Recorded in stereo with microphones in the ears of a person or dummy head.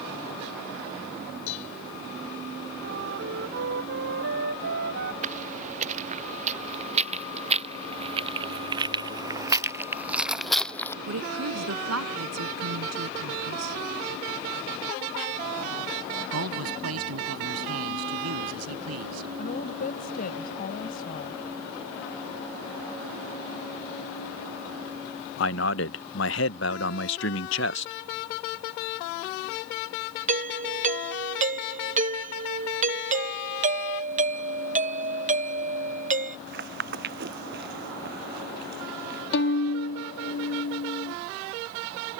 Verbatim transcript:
But it proves the flatheads are coming to attack us. Gold was placed in the governor's hands to use as he pleased. An old bedstead was all I saw. I nodded, my head bowed on my streaming chest.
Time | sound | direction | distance
1.5 | dishes clattering | 70° left (ahead or behind) | ?
2.8 | a flute | 60° right (ahead or behind) | ?
5.2 | footsteps | 40° right (ahead or behind) | ?
11.1 | a woman speaking | 90° right | ?
16.3 | a man speaking | 80° right | ?
19.4 | a woman speaking | 45° left (ahead or behind) | ?
25.4 | a man speaking | 65° left (ahead or behind) | ?
30.3 | a doorbell | 35° right (ahead or behind) | ?
36.5 | footsteps | 55° right (ahead or behind) | ?
39.3 | a violin | 60° left (ahead or behind) | ?